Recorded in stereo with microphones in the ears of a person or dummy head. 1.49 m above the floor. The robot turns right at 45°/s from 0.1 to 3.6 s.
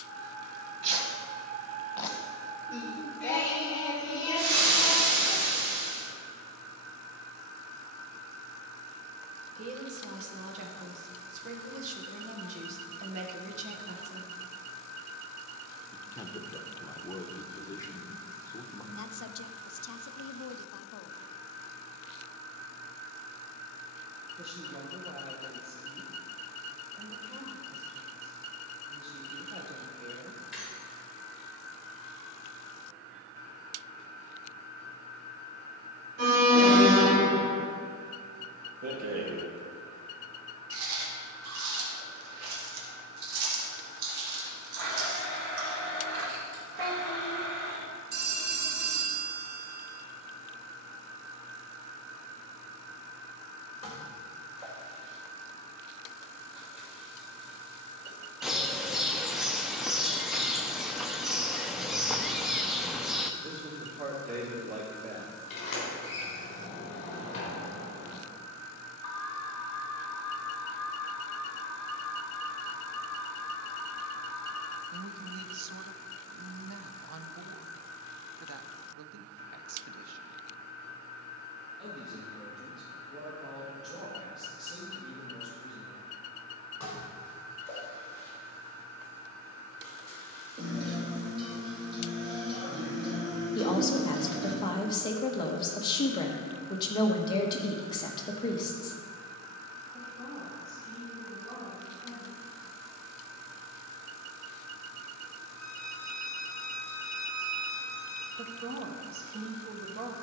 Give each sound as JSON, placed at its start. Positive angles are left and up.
{"t": 0.4, "sound": "tearing paper", "side_deg": -55, "distance_m": 1.1}
{"t": 2.7, "sound": "singing", "azimuth_deg": -10, "distance_m": 1.3}
{"t": 4.4, "sound": "frying", "side_deg": -50, "distance_m": 1.9}
{"t": 9.6, "sound": "a woman speaking", "side_deg": -40, "distance_m": 1.4}
{"t": 15.9, "sound": "a man speaking", "side_deg": 20, "distance_m": 0.8}
{"t": 19.0, "sound": "a woman speaking", "side_deg": 80, "distance_m": 0.6}
{"t": 24.4, "sound": "a woman speaking", "side_deg": -35, "distance_m": 1.5}
{"t": 30.5, "sound": "a squeak", "side_deg": 0, "distance_m": 2.0}
{"t": 36.2, "sound": "an alarm", "side_deg": -55, "distance_m": 3.5}
{"t": 38.8, "sound": "a rattle", "side_deg": -45, "distance_m": 2.0}
{"t": 40.7, "sound": "chewing", "side_deg": -80, "distance_m": 2.5}
{"t": 44.8, "sound": "a blender", "side_deg": -65, "distance_m": 2.5}
{"t": 46.8, "sound": "a child speaking", "side_deg": -45, "distance_m": 1.2}
{"t": 48.1, "sound": "a phone ringing", "side_deg": -50, "distance_m": 1.2}
{"t": 53.8, "sound": "dishes clattering", "side_deg": -30, "distance_m": 2.5}
{"t": 58.4, "sound": "a bird", "side_deg": 0, "distance_m": 0.6}
{"t": 63.4, "sound": "a man speaking", "side_deg": -45, "distance_m": 2.5}
{"t": 65.5, "sound": "a sliding door", "side_deg": 40, "distance_m": 4.0}
{"t": 69.0, "sound": "an alarm", "side_deg": 80, "distance_m": 1.2}
{"t": 74.9, "sound": "a woman speaking", "side_deg": -75, "distance_m": 0.6}
{"t": 81.8, "sound": "a man speaking", "side_deg": 0, "distance_m": 2.5}
{"t": 86.8, "sound": "dishes clattering", "side_deg": 15, "distance_m": 3.5}
{"t": 90.6, "sound": "a guitar", "side_deg": -25, "distance_m": 2.0}
{"t": 93.5, "sound": "a woman speaking", "side_deg": 25, "distance_m": 1.2}
{"t": 99.9, "sound": "a woman speaking", "side_deg": -10, "distance_m": 3.0}
{"t": 105.5, "sound": "a violin", "side_deg": 10, "distance_m": 3.5}
{"t": 108.4, "sound": "a woman speaking", "side_deg": -50, "distance_m": 1.1}